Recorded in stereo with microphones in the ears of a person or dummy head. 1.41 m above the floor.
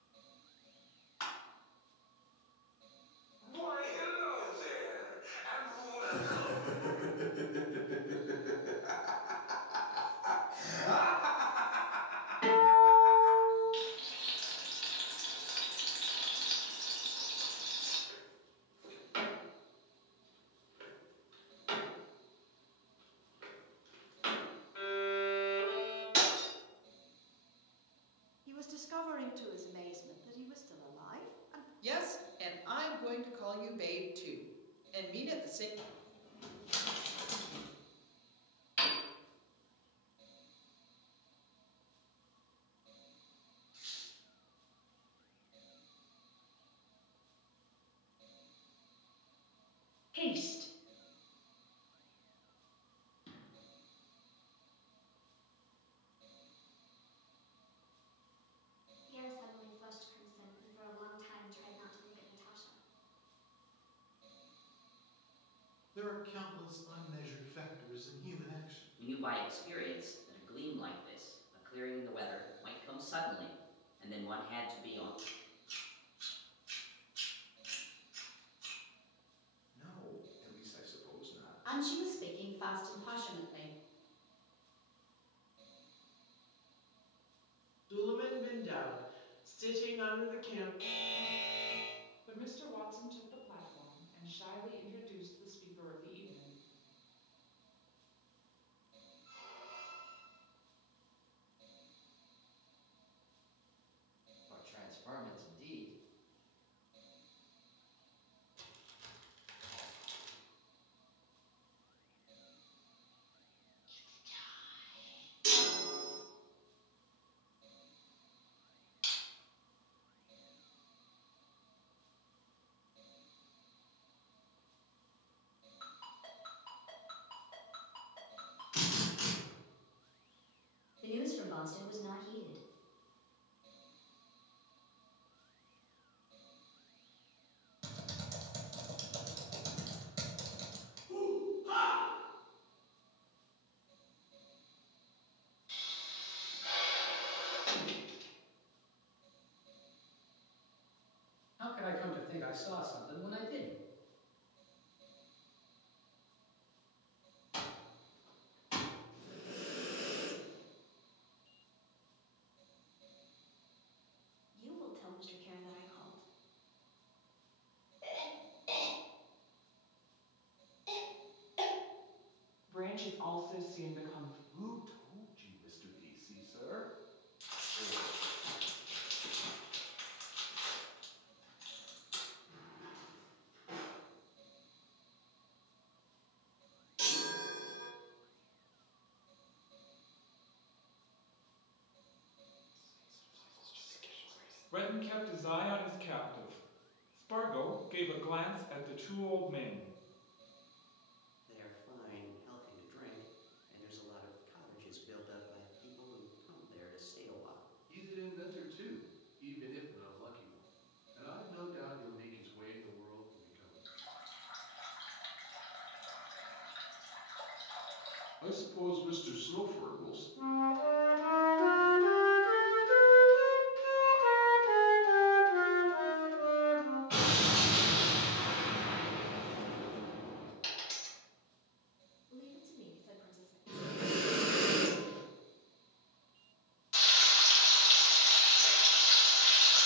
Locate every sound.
1.2 s crushing: 45° left (ahead or behind), 1.8 m
3.4 s laughter: 20° left (ahead or behind), 0.9 m
6.0 s laughter: 50° left (ahead or behind), 1.1 m
12.4 s a guitar: 5° left (ahead or behind), 1.3 m
13.7 s frying: 5° left (ahead or behind), 1.1 m
18.1 s a drawer: 45° right (ahead or behind), 0.9 m
24.8 s a violin: 60° left (ahead or behind), 1.6 m
26.1 s breaking glass: 35° right (ahead or behind), 1.0 m
28.5 s a woman speaking: 65° right (ahead or behind), 0.6 m
31.8 s a woman speaking: 60° right (ahead or behind), 0.7 m
35.8 s a cupboard door: 40° left (ahead or behind), 0.6 m
38.8 s a piano: 10° left (ahead or behind), 1.2 m
43.7 s a squeak: 5° right (ahead or behind), 0.7 m
50.1 s a woman speaking: 50° left (ahead or behind), 0.8 m
53.3 s an explosion: 30° left (ahead or behind), 0.7 m
59.1 s a woman speaking: 75° left (ahead or behind), 1.6 m
66.0 s a man speaking: 10° left (ahead or behind), 1.3 m
69.0 s a man speaking: 55° left (ahead or behind), 1.2 m
75.2 s chewing: 60° right (ahead or behind), 0.7 m
79.7 s a man speaking: 25° left (ahead or behind), 1.0 m
81.7 s a woman speaking: 20° left (ahead or behind), 1.2 m
87.9 s a woman speaking: 75° left (ahead or behind), 1.3 m
90.8 s a buzzer: 60° left (ahead or behind), 0.6 m
92.3 s a woman speaking: 30° left (ahead or behind), 0.9 m
99.2 s a squeak: 50° right (ahead or behind), 0.9 m
104.5 s a man speaking: 15° left (ahead or behind), 1.1 m
108.6 s a crack: 40° right (ahead or behind), 0.6 m
113.9 s whispering: 75° left (ahead or behind), 1.5 m
115.4 s a chime: 50° right (ahead or behind), 0.6 m
119.0 s crushing: 45° left (ahead or behind), 1.5 m
125.8 s a ringtone: 15° left (ahead or behind), 1.1 m
128.7 s a drill: 65° left (ahead or behind), 0.9 m
131.0 s a woman speaking: 65° left (ahead or behind), 1.4 m
137.8 s typing on a keyboard: 20° right (ahead or behind), 0.7 m
141.1 s a shout: 80° left, 1.4 m
145.7 s a pop: 55° left (ahead or behind), 0.7 m
151.6 s a man speaking: 50° left (ahead or behind), 1.4 m
157.5 s an alarm clock: 25° left (ahead or behind), 0.6 m
159.1 s breathing: 70° left (ahead or behind), 1.5 m
164.5 s a woman speaking: centre (ahead or behind), 0.9 m
168.0 s a cough: 20° left (ahead or behind), 1.3 m
172.7 s a woman speaking: 70° left (ahead or behind), 1.5 m
174.5 s a man speaking: 20° right (ahead or behind), 0.8 m
177.4 s crumpling: 35° left (ahead or behind), 1.7 m
182.5 s a drawer: 25° right (ahead or behind), 0.7 m
187.0 s a chime: 45° right (ahead or behind), 0.6 m
192.8 s whispering: 5° left (ahead or behind), 0.8 m
194.7 s a man speaking: 30° left (ahead or behind), 0.6 m
201.5 s a man speaking: 80° left, 0.8 m
207.9 s a man speaking: 60° right (ahead or behind), 0.6 m
213.8 s a running tap: 20° left (ahead or behind), 0.5 m
218.4 s a man speaking: 60° left (ahead or behind), 0.7 m
220.4 s a flute: 75° left (ahead or behind), 0.9 m
227.1 s an explosion: 15° left (ahead or behind), 1.7 m
230.6 s a dropped coin: 40° left (ahead or behind), 1.3 m
232.3 s a woman speaking: 35° left (ahead or behind), 0.8 m
233.7 s breathing: 25° left (ahead or behind), 1.0 m
236.9 s frying: 35° left (ahead or behind), 1.2 m